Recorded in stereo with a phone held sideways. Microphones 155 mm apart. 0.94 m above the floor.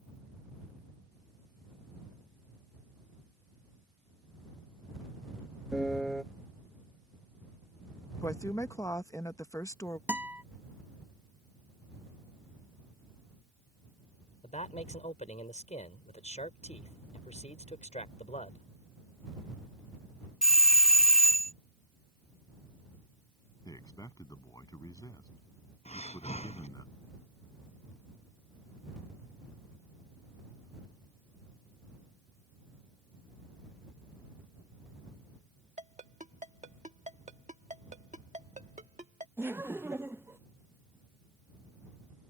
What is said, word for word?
So I threw my cloth in at the first door. The bat makes an opening in the skin with its sharp teeth and proceeds to extract the blood. They expected the boy to resist, which would have given them.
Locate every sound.
5.7 s a piano: 5° left (ahead or behind)
8.2 s a woman speaking: 20° left (ahead or behind)
10.1 s a guitar: 10° right (ahead or behind)
14.4 s a man speaking: 50° left (ahead or behind)
20.4 s a doorbell: 5° left (ahead or behind)
23.6 s a man speaking: 25° left (ahead or behind)
25.9 s breathing: 45° left (ahead or behind)
35.8 s a ringtone: 50° right (ahead or behind)
39.4 s laughter: 15° right (ahead or behind)